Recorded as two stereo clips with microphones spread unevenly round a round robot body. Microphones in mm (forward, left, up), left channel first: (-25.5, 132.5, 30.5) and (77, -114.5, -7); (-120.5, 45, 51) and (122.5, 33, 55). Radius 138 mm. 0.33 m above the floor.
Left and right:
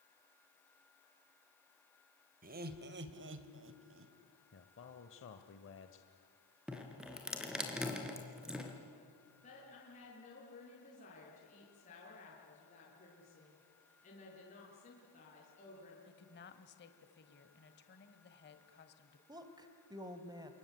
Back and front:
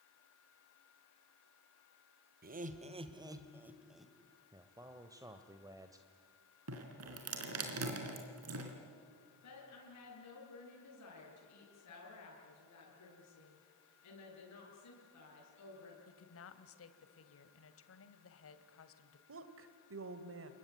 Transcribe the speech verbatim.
Now follow softly, lads. But I had no burning desire to eat sour apples without grimacing, and I did not sympathize over... He could not mistake the figure, and a turning of the head caused him to... Look! The old man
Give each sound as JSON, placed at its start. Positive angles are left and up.
{"t": 2.4, "sound": "laughter", "azimuth_deg": -35, "distance_m": 1.5}
{"t": 4.5, "sound": "a man speaking", "azimuth_deg": 70, "distance_m": 1.5}
{"t": 6.7, "sound": "dripping", "azimuth_deg": 20, "distance_m": 3.5}
{"t": 9.4, "sound": "a woman speaking", "azimuth_deg": 180, "distance_m": 7.5}
{"t": 16.1, "sound": "a woman speaking", "azimuth_deg": 165, "distance_m": 2.0}
{"t": 19.3, "sound": "a woman speaking", "azimuth_deg": 0, "distance_m": 2.0}